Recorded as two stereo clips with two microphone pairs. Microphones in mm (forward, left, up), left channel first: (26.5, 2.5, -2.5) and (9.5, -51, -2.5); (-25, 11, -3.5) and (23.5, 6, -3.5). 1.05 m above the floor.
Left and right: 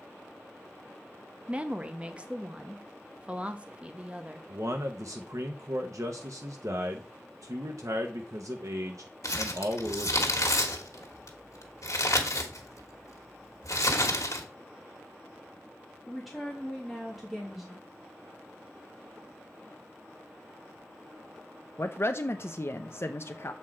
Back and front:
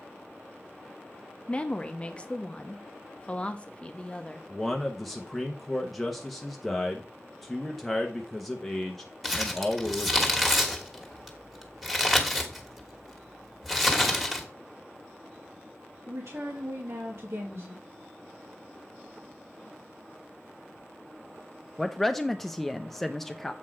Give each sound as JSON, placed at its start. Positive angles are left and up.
{"t": 1.5, "sound": "a woman speaking", "azimuth_deg": -150, "distance_m": 0.8}
{"t": 4.5, "sound": "a man speaking", "azimuth_deg": -100, "distance_m": 1.0}
{"t": 9.2, "sound": "crumpling", "azimuth_deg": 85, "distance_m": 1.4}
{"t": 16.1, "sound": "a woman speaking", "azimuth_deg": -20, "distance_m": 1.2}
{"t": 21.8, "sound": "a woman speaking", "azimuth_deg": 95, "distance_m": 0.5}